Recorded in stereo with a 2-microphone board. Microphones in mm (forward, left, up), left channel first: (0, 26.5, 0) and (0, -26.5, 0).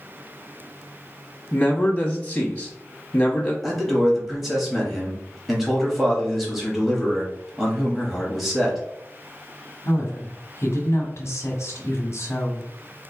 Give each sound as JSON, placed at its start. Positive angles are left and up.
{"t": 1.5, "sound": "a man speaking", "side_deg": 20, "distance_m": 0.8}
{"t": 3.6, "sound": "a man speaking", "side_deg": -5, "distance_m": 1.3}
{"t": 9.8, "sound": "a woman speaking", "side_deg": 50, "distance_m": 0.9}